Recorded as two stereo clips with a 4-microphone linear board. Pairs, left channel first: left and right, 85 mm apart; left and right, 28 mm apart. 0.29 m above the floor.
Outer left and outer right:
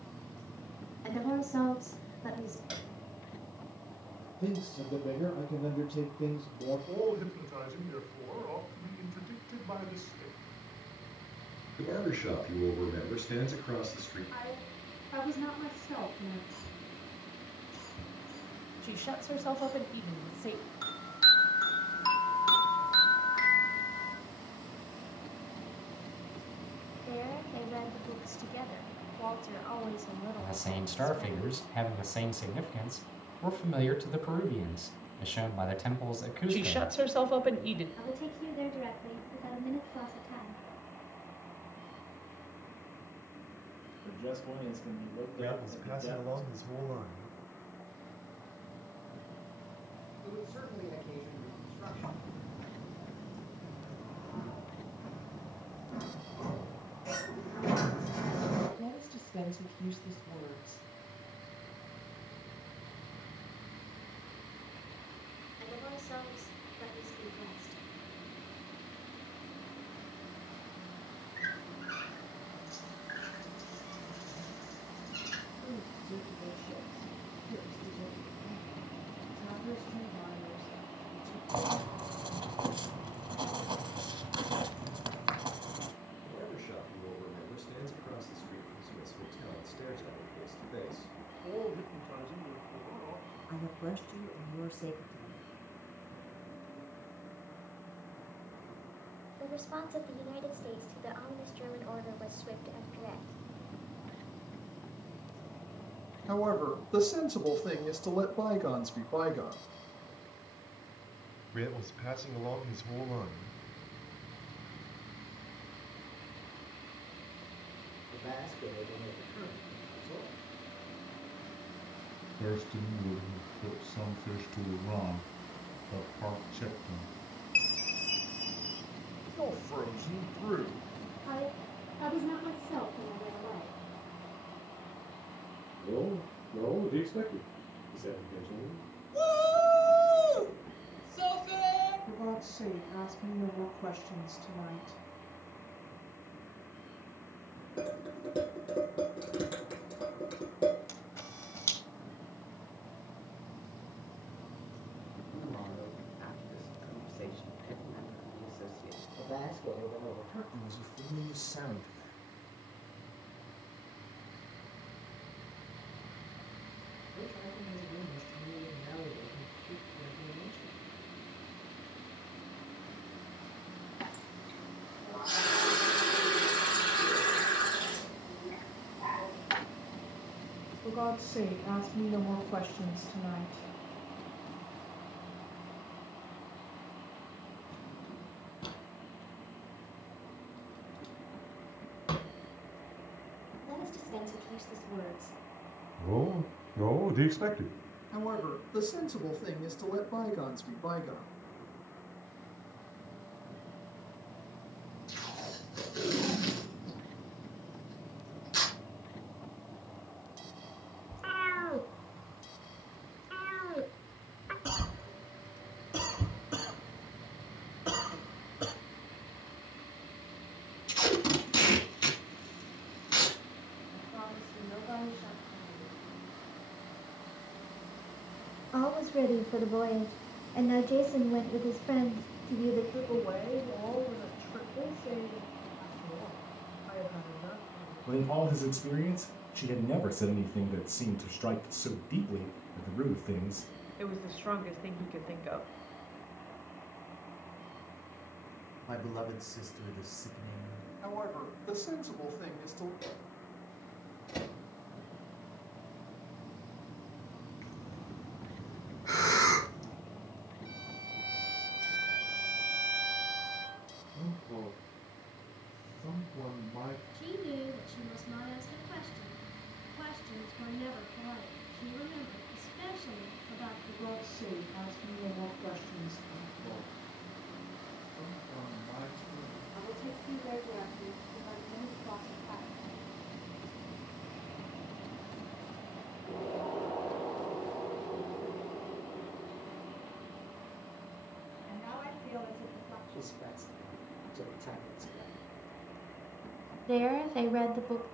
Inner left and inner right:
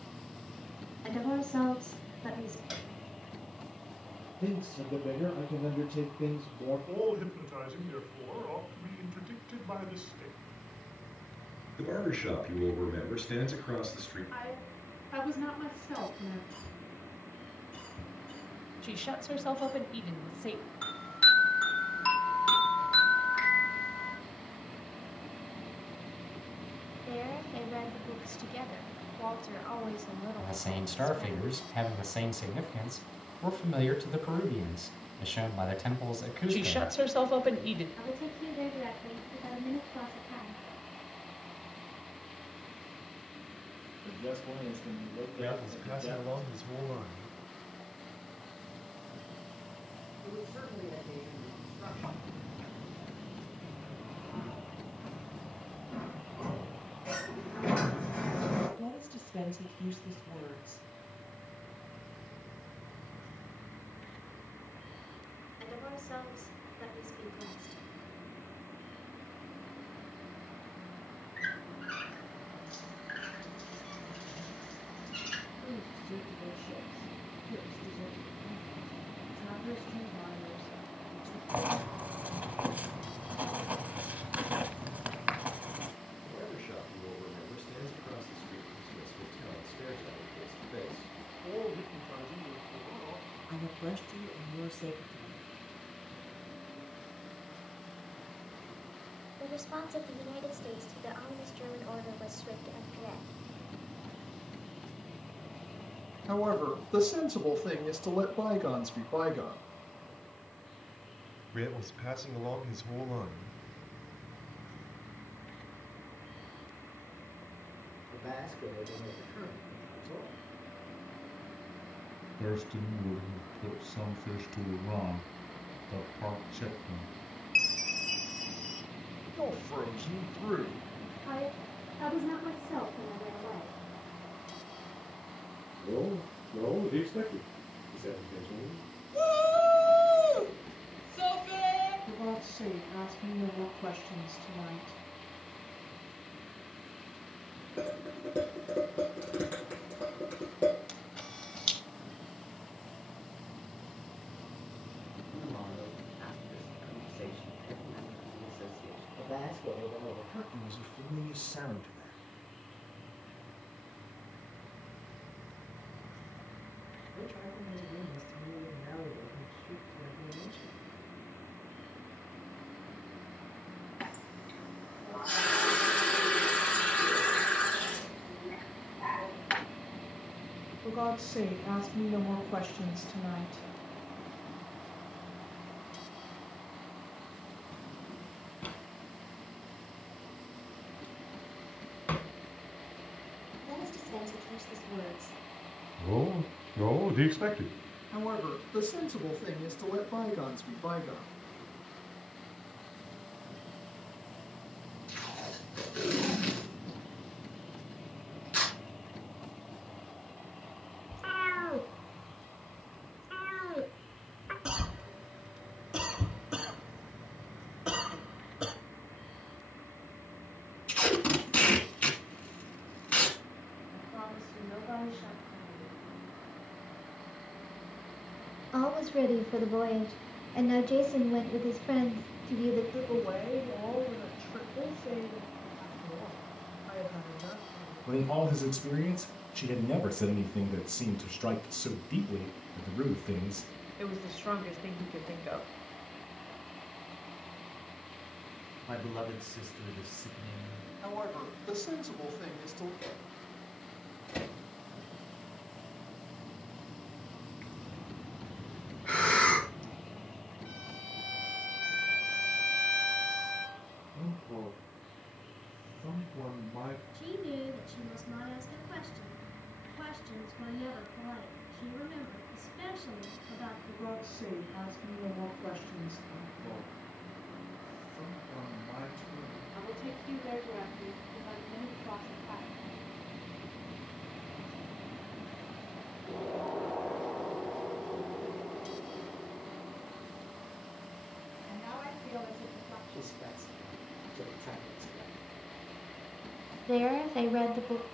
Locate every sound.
1.0 s a woman speaking: 30° left (ahead or behind), 3 m
2.7 s a piano: 5° right (ahead or behind), 2.5 m
4.2 s a man speaking: 60° left (ahead or behind), 6 m
6.9 s a man speaking: 35° right (ahead or behind), 1.9 m
11.8 s a man speaking: 40° left (ahead or behind), 3.5 m
14.3 s a woman speaking: 50° left (ahead or behind), 3.5 m
16.5 s a cough: 45° left (ahead or behind), 2.5 m
18.8 s a woman speaking: 30° left (ahead or behind), 1.3 m
20.8 s a chime: 50° left (ahead or behind), 3.5 m
27.1 s a woman speaking: 30° left (ahead or behind), 1.1 m
30.4 s a man speaking: 20° left (ahead or behind), 2 m
36.5 s a woman speaking: 10° right (ahead or behind), 1.2 m
38.0 s a woman speaking: 45° left (ahead or behind), 4.5 m
44.0 s a man speaking: 45° left (ahead or behind), 6.5 m
45.4 s a man speaking: 25° right (ahead or behind), 1.5 m
50.2 s a man speaking: centre (ahead or behind), 2.5 m
51.9 s a sliding door: 40° left (ahead or behind), 4.5 m
58.8 s a woman speaking: 75° left (ahead or behind), 3 m
65.6 s a woman speaking: 45° left (ahead or behind), 3.5 m
71.4 s a squeak: 35° left (ahead or behind), 2.5 m
75.6 s a woman speaking: 30° left (ahead or behind), 7 m
81.5 s writing: 70° right (ahead or behind), 1.1 m
86.2 s a man speaking: 50° left (ahead or behind), 3 m
91.4 s a man speaking: 20° right (ahead or behind), 1.9 m
93.5 s a woman speaking: 30° left (ahead or behind), 3 m
99.4 s a woman speaking: 15° right (ahead or behind), 1.1 m
106.3 s a woman speaking: 5° right (ahead or behind), 1.2 m
111.5 s a man speaking: 10° left (ahead or behind), 1.4 m
118.1 s a man speaking: 30° left (ahead or behind), 4 m
122.4 s a man speaking: 15° left (ahead or behind), 2 m
127.5 s a chime: 15° left (ahead or behind), 1.5 m
129.3 s a man speaking: 30° left (ahead or behind), 1.1 m
131.2 s a woman speaking: 65° left (ahead or behind), 5 m
135.8 s a man speaking: 50° left (ahead or behind), 6 m
139.1 s a shout: 55° left (ahead or behind), 2.5 m
142.1 s a woman speaking: 35° left (ahead or behind), 4 m
147.8 s dishes clattering: 70° left (ahead or behind), 5.5 m
150.9 s a camera shutter: 35° left (ahead or behind), 1.5 m
155.3 s a man speaking: 65° left (ahead or behind), 4 m
159.2 s a man speaking: 60° left (ahead or behind), 6.5 m
160.5 s a man speaking: 45° left (ahead or behind), 1.9 m
167.1 s a man speaking: 40° left (ahead or behind), 3.5 m
174.0 s a running tap: 65° left (ahead or behind), 2.5 m
180.8 s a woman speaking: 20° left (ahead or behind), 1.5 m
187.7 s a drawer: 75° left (ahead or behind), 0.9 m
193.7 s a woman speaking: 20° left (ahead or behind), 3.5 m
196.0 s a man speaking: 45° right (ahead or behind), 1.2 m
198.1 s a woman speaking: 60° left (ahead or behind), 2 m
205.1 s tape being pulled: 55° left (ahead or behind), 4 m
211.1 s a cat meowing: centre (ahead or behind), 1.0 m
214.7 s a cough: 25° right (ahead or behind), 0.9 m
220.9 s tape being pulled: 60° left (ahead or behind), 1.5 m
223.9 s a woman speaking: 25° left (ahead or behind), 1.7 m
228.7 s a woman speaking: 30° left (ahead or behind), 0.9 m
232.9 s a woman speaking: 30° left (ahead or behind), 1.2 m
238.1 s a man speaking: 25° left (ahead or behind), 1.3 m
244.0 s a woman speaking: 15° right (ahead or behind), 1.0 m
248.9 s a man speaking: 40° left (ahead or behind), 2.5 m
251.0 s a woman speaking: 30° left (ahead or behind), 1.6 m
253.0 s a microwave: 55° left (ahead or behind), 3.5 m
257.6 s breathing: 45° left (ahead or behind), 1.9 m
260.6 s a violin: 65° left (ahead or behind), 5 m
264.1 s a man speaking: 55° left (ahead or behind), 5 m
267.1 s a woman speaking: 5° left (ahead or behind), 3 m
273.9 s a woman speaking: 60° left (ahead or behind), 4.5 m
276.3 s a man speaking: 75° left (ahead or behind), 4.5 m
279.7 s a woman speaking: 40° left (ahead or behind), 6.5 m
286.3 s an explosion: 75° left (ahead or behind), 3.5 m
291.7 s a woman speaking: 20° left (ahead or behind), 4.5 m
293.1 s a man speaking: 45° left (ahead or behind), 7.5 m
296.9 s a woman speaking: 15° right (ahead or behind), 1.6 m